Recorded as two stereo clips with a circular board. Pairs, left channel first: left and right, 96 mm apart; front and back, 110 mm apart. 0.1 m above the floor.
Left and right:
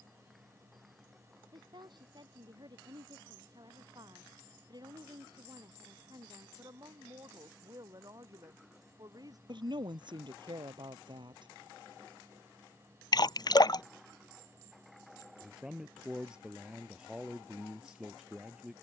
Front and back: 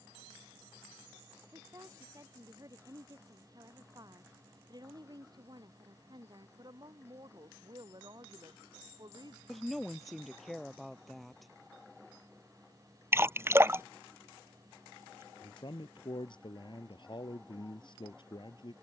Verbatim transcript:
It's sad she said can be heard at any distance, however far, but it only rings to warn us that our friends are... But among mortals, will and argument, for reason... But no one seemed to care about that. And from it towards the land, a hollow gleam sloped gradually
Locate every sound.
1.5 s a woman speaking: 125° right; by 6.5 s 135° right
6.6 s a woman speaking: 135° right
9.5 s a woman speaking: 90° right
13.1 s dripping: 120° left
15.4 s a man speaking: 10° right